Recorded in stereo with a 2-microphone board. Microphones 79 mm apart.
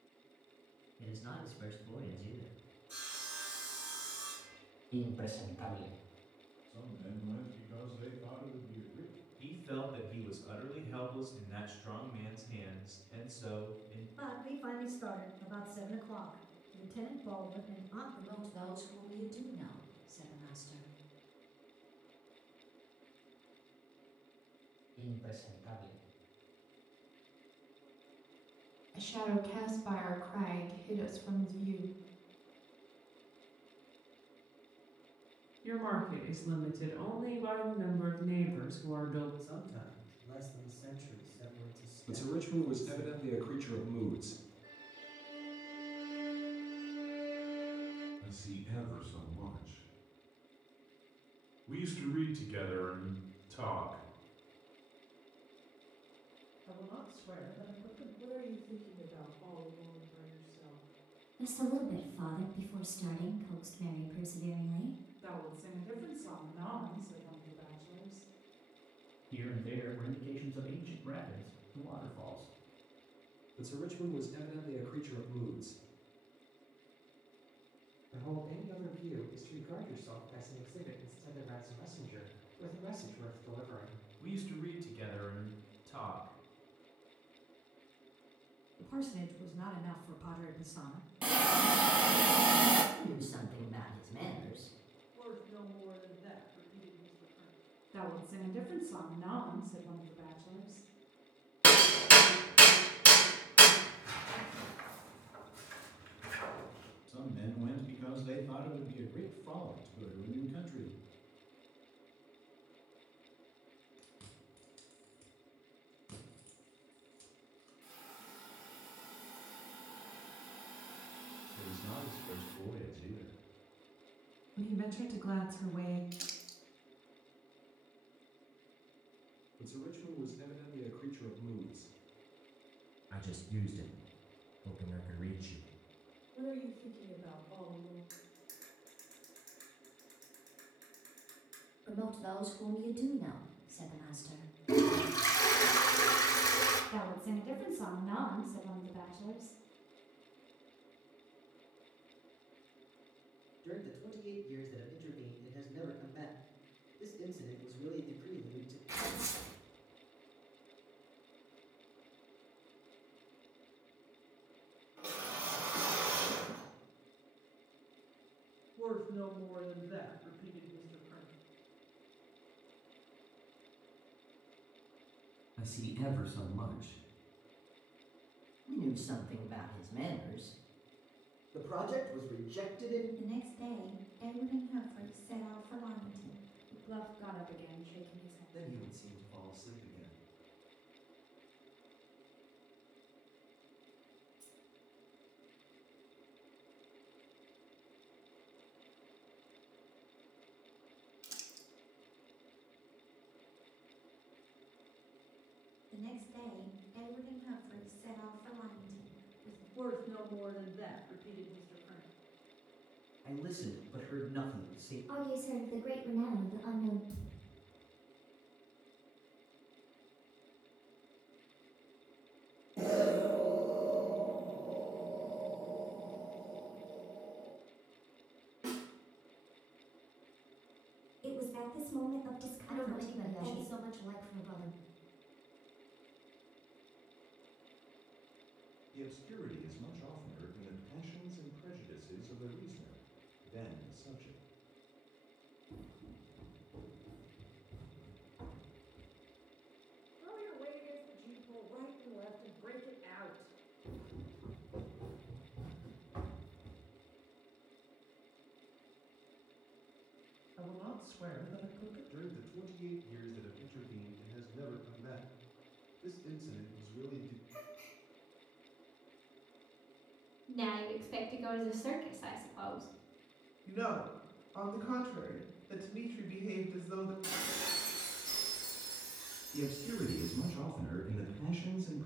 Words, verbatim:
And it's not his first voyage either. Impresentable. Some men went because they thought it would be a risk. He felt that he was utterly helpless in that strong man's hands, and so... In but we finally started about seven o'clock. Lieutenant Baldwin and Aunt wrote those who will you do now, said the master. Impresentable. A shadow cast by our crag hid us from his view. Your market is limited only by the number of neighbors who are built. Sometimes less than a century separates us. But Sir Richmond was evidently a creature of moods. I see ever so much. We used to read together and talk. I will not swear, but what are you thinking about all alone by yourself? Just a little bit, Father, before starting, coaxed Mary perseveringly. Thou wilt sing a different song anon, said one of the bachelors. Here and there were indications of ancient rapids and waterfalls. But Sir Richmond was evidently a creature of moods. The whole any other view is to regard yourself as an exhibit instead of as a messenger, with a message worth delivering. We used to read together and talk. The parsonage was not enough for Padre Pisana. He knew something about his manners. Worth no more than that, repeated Mister Kern. Thou wilt sing a different song anon, said one of the bachelors. Some men went because they thought it would be a great frolic to go to a new country. It was not his first voyage either. When he ventured to glance her way. But Sir Richmond was evidently a creature of moods. I just used it, hoping I could reach you. What are you thinking about all alone? Promote those whom you do know, said the master. Thou wilt sing a different song anon, said one of the bachelors. During the twenty-eight years that have intervened, it has never come back. This incident was really the prelude to... Worth no more than that, repeated Mister Kern. I see ever so much. We knew something about his manners. The project was rejected in... The next day, Edward and Humphrey set out for Arlington. Bluff got up again, shaking his head. Then he would seem to fall asleep again. The next day, Edward and Humphrey set out for Arlington. Worth no more than that, repeated Mister Kern. I listened, but heard nothing. See, Auguste heard the great renown of the unknown. It was at this moment of discomfort. I don't know anybody else. Thank you so much alike from a brother. The obscurity is much oftener than the passions and prejudices of the reasoner, than the subject. Throw your weight against the G-pole right and left and break it out. I will not swear that I could it. During the twenty-eight years that have intervened, it has never come back. This incident was really... Now you expect to go to the circus, I suppose. No. On the contrary, that Dmitri behaved as though the... The obscurity is much oftener in the passions and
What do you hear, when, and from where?
1.0 s a man speaking: 20° left (ahead or behind), 1.3 m
2.9 s sawing: 20° right (ahead or behind), 2.0 m
4.9 s a man speaking: 25° left (ahead or behind), 1.1 m
6.7 s a man speaking: 40° right (ahead or behind), 1.5 m
9.4 s a man speaking: 5° right (ahead or behind), 1.3 m
14.2 s a woman speaking: 5° right (ahead or behind), 1.7 m
18.1 s a woman speaking: 45° right (ahead or behind), 1.8 m
25.0 s a man speaking: 15° right (ahead or behind), 1.8 m
28.9 s a woman speaking: 5° left (ahead or behind), 1.0 m
35.6 s a woman speaking: 45° right (ahead or behind), 1.6 m
39.4 s a man speaking: 45° right (ahead or behind), 1.7 m
42.1 s a man speaking: 5° left (ahead or behind), 1.1 m
44.6 s a violin: 50° right (ahead or behind), 1.2 m
48.2 s a man speaking: 45° right (ahead or behind), 1.8 m
51.7 s a man speaking: 30° right (ahead or behind), 1.9 m
56.7 s a woman speaking: 25° right (ahead or behind), 1.6 m
58.2 s a woman speaking: 35° right (ahead or behind), 1.7 m
61.4 s a woman speaking: 30° right (ahead or behind), 1.1 m
65.2 s a woman speaking: 40° right (ahead or behind), 2.0 m
69.3 s a man speaking: 20° left (ahead or behind), 1.2 m
73.6 s a man speaking: 50° right (ahead or behind), 1.7 m
78.1 s a man speaking: 50° right (ahead or behind), 1.7 m
84.2 s a man speaking: 5° left (ahead or behind), 1.2 m
88.8 s a man speaking: centre (ahead or behind), 1.3 m
91.2 s a hiss: 15° right (ahead or behind), 0.9 m
92.9 s a woman speaking: 20° right (ahead or behind), 1.5 m
95.2 s a woman speaking: centre (ahead or behind), 1.2 m
97.9 s a woman speaking: 30° right (ahead or behind), 1.8 m
101.6 s hammering: 20° left (ahead or behind), 0.5 m
103.8 s tearing paper: 25° right (ahead or behind), 1.8 m
107.1 s a man speaking: centre (ahead or behind), 1.0 m
114.0 s chewing: 10° left (ahead or behind), 1.3 m
117.8 s a hiss: 5° left (ahead or behind), 1.7 m
121.5 s a man speaking: 40° right (ahead or behind), 2 m
124.6 s a woman speaking: 25° left (ahead or behind), 1.2 m
126.1 s crumpling: 5° right (ahead or behind), 0.9 m
129.6 s a man speaking: 20° right (ahead or behind), 1.4 m
133.1 s a man speaking: 5° right (ahead or behind), 1.5 m
136.3 s a woman speaking: 50° right (ahead or behind), 1.9 m
138.1 s cutlery clinking: 60° right (ahead or behind), 1.4 m
141.9 s a woman speaking: 20° right (ahead or behind), 1.2 m
144.7 s a toilet flushing: 50° left (ahead or behind), 0.5 m
146.9 s a woman speaking: 10° right (ahead or behind), 1.6 m
153.6 s a man speaking: 45° right (ahead or behind), 1.8 m
158.9 s tearing paper: 45° right (ahead or behind), 0.5 m
165.0 s a whoosh: 25° right (ahead or behind), 0.7 m
168.8 s a woman speaking: 25° right (ahead or behind), 1.9 m
175.6 s a man speaking: 25° left (ahead or behind), 1.1 m
178.7 s a woman speaking: 15° right (ahead or behind), 1.1 m
181.5 s a man speaking: 25° right (ahead or behind), 2.0 m
183.2 s a woman speaking: 15° right (ahead or behind), 1.5 m
186.8 s a woman speaking: 50° right (ahead or behind), 1.9 m
188.5 s a man speaking: 55° right (ahead or behind), 1.9 m
194.4 s keys jangling: 55° right (ahead or behind), 1.8 m
201.2 s crumpling: 40° right (ahead or behind), 0.6 m
205.9 s a woman speaking: 35° right (ahead or behind), 1.9 m
209.8 s a woman speaking: 25° right (ahead or behind), 1.3 m
213.2 s a man speaking: 20° right (ahead or behind), 1.5 m
215.1 s a woman speaking: 30° right (ahead or behind), 1.3 m
217.1 s a thud: 75° right (ahead or behind), 1.2 m
222.8 s an explosion: 40° right (ahead or behind), 1.7 m
228.6 s a snare drum: 45° right (ahead or behind), 1.4 m
231.2 s a woman speaking: 25° right (ahead or behind), 1.8 m
232.7 s a woman speaking: 5° left (ahead or behind), 1.0 m
238.9 s a man speaking: 55° right (ahead or behind), 1.9 m
245.7 s footsteps: 45° right (ahead or behind), 0.5 m; by 249.1 s 75° right (ahead or behind), 3 m
250.2 s a woman speaking: 35° right (ahead or behind), 1.3 m
253.8 s footsteps: 85° right, 1.2 m; by 256.8 s 60° right (ahead or behind), 3 m
260.6 s a woman speaking: 25° right (ahead or behind), 1.5 m
262.1 s a man speaking: 40° right (ahead or behind), 1.4 m
267.5 s a gasp: 20° left (ahead or behind), 0.9 m
270.5 s a woman speaking: 10° right (ahead or behind), 1.5 m
273.7 s a woman speaking: 15° right (ahead or behind), 1.3 m
277.2 s dishes clattering: 45° right (ahead or behind), 1.8 m
279.5 s a man speaking: 15° right (ahead or behind), 1.1 m